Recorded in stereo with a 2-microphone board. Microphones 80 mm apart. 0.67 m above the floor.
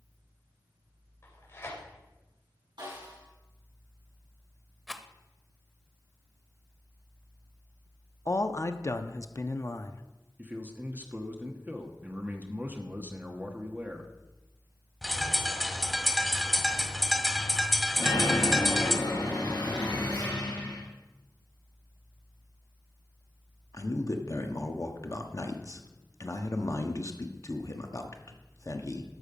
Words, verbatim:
All I've done has been in line. He feels indisposed and ill and remains motionless in her watery lair. I knew that Barrymore walked about nights, and I had a mind to speak to him about it. Then he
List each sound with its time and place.
1.2 s tearing paper: 35° left (ahead or behind), 3.5 m
2.8 s a snare drum: 70° right (ahead or behind), 6 m
4.9 s a rattle: centre (ahead or behind), 0.7 m
8.3 s a man speaking: 40° left (ahead or behind), 0.7 m
10.4 s a man speaking: 25° right (ahead or behind), 1.0 m
15.0 s a bird: 5° right (ahead or behind), 1.5 m
18.0 s a chime: 60° left (ahead or behind), 4 m
23.7 s a man speaking: 45° left (ahead or behind), 1.1 m